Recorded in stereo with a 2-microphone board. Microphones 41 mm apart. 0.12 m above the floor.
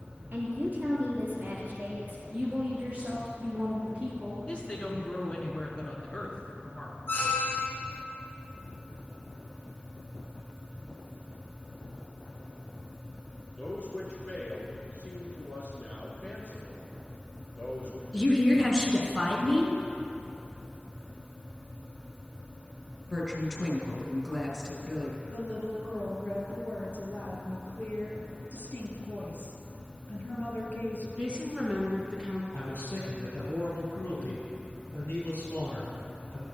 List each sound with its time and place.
0.3 s a woman speaking: 45° right (ahead or behind), 2.5 m
2.3 s a woman speaking: 30° right (ahead or behind), 1.7 m
4.5 s a woman speaking: 25° left (ahead or behind), 1.3 m
7.1 s a squeak: 60° left (ahead or behind), 1.5 m
13.6 s a man speaking: 30° left (ahead or behind), 3 m
18.1 s a woman speaking: 15° left (ahead or behind), 1.6 m
23.1 s a woman speaking: 10° right (ahead or behind), 1.8 m
25.3 s a woman speaking: 55° left (ahead or behind), 1.9 m
31.2 s a woman speaking: 20° right (ahead or behind), 1.5 m
32.5 s a man speaking: 55° left (ahead or behind), 2.5 m